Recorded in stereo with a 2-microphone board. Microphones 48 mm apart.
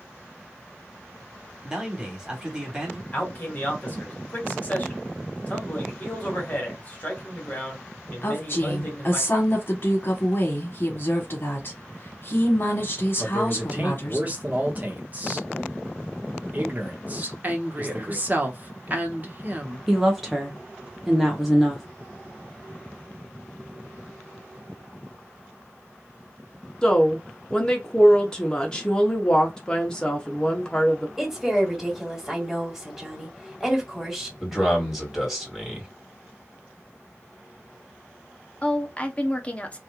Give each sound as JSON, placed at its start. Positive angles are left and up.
{"t": 1.6, "sound": "a man speaking", "side_deg": -10, "distance_m": 1.3}
{"t": 3.1, "sound": "a man speaking", "side_deg": 30, "distance_m": 1.8}
{"t": 8.2, "sound": "a woman speaking", "side_deg": 45, "distance_m": 1.1}
{"t": 13.2, "sound": "a man speaking", "side_deg": -35, "distance_m": 0.8}
{"t": 17.2, "sound": "a woman speaking", "side_deg": -35, "distance_m": 0.9}
{"t": 19.9, "sound": "a woman speaking", "side_deg": -5, "distance_m": 0.8}
{"t": 26.8, "sound": "a woman speaking", "side_deg": 15, "distance_m": 0.7}
{"t": 31.2, "sound": "a woman speaking", "side_deg": -10, "distance_m": 2.0}
{"t": 34.4, "sound": "a man speaking", "side_deg": -5, "distance_m": 2.0}
{"t": 38.6, "sound": "a woman speaking", "side_deg": 25, "distance_m": 0.7}